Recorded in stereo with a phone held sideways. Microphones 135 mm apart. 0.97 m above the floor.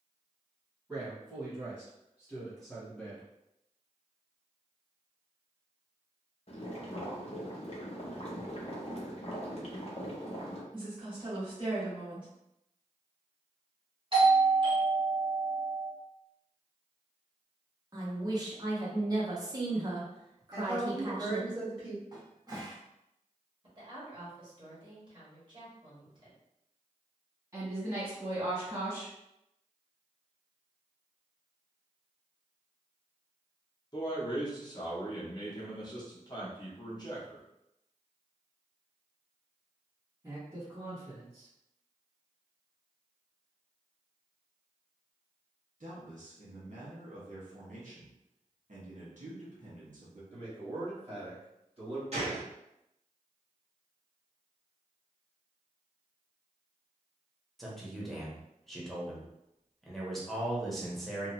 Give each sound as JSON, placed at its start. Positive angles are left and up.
{"t": 0.9, "sound": "a man speaking", "side_deg": -15, "distance_m": 1.5}
{"t": 6.5, "sound": "boiling", "side_deg": 50, "distance_m": 0.7}
{"t": 10.7, "sound": "a woman speaking", "side_deg": -35, "distance_m": 1.7}
{"t": 14.1, "sound": "a doorbell", "side_deg": -40, "distance_m": 1.1}
{"t": 17.9, "sound": "a woman speaking", "side_deg": -25, "distance_m": 0.7}
{"t": 20.5, "sound": "a woman speaking", "side_deg": -30, "distance_m": 1.4}
{"t": 22.1, "sound": "a cupboard door", "side_deg": -30, "distance_m": 0.7}
{"t": 23.6, "sound": "a woman speaking", "side_deg": -35, "distance_m": 1.6}
{"t": 27.5, "sound": "a woman speaking", "side_deg": -25, "distance_m": 1.8}
{"t": 33.9, "sound": "a man speaking", "side_deg": 30, "distance_m": 0.9}
{"t": 40.2, "sound": "a man speaking", "side_deg": -15, "distance_m": 1.0}
{"t": 45.8, "sound": "a man speaking", "side_deg": -70, "distance_m": 1.2}
{"t": 50.3, "sound": "a man speaking", "side_deg": -45, "distance_m": 1.5}
{"t": 52.1, "sound": "a gunshot", "side_deg": -55, "distance_m": 1.5}
{"t": 57.6, "sound": "a man speaking", "side_deg": 0, "distance_m": 0.8}